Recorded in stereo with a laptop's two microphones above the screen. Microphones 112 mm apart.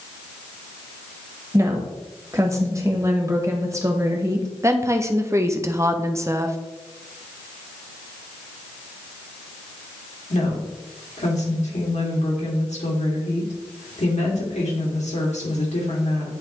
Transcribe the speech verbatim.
No, Constantine Lemon broke in with still greater heat. Then place in the freezer to harden and serve. No, Constantine Lemon broke in with still greater heat. The emancipation of the serfs was a different matter.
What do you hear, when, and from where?
1.5 s a woman speaking: 25° right (ahead or behind), 1.1 m
4.6 s a woman speaking: 25° right (ahead or behind), 0.6 m
10.3 s a woman speaking: 85° left, 2 m